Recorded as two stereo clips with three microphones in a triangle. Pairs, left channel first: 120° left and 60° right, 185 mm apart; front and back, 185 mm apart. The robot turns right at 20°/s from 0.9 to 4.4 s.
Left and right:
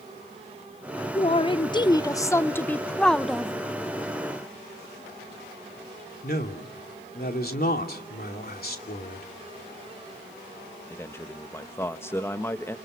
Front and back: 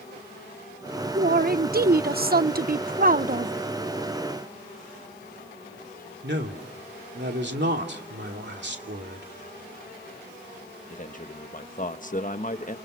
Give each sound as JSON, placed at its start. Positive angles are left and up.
{"t": 1.1, "sound": "a man speaking", "azimuth_deg": 165, "distance_m": 0.6}
{"t": 6.2, "sound": "a man speaking", "azimuth_deg": 155, "distance_m": 3.0}
{"t": 10.9, "sound": "a man speaking", "azimuth_deg": 45, "distance_m": 1.1}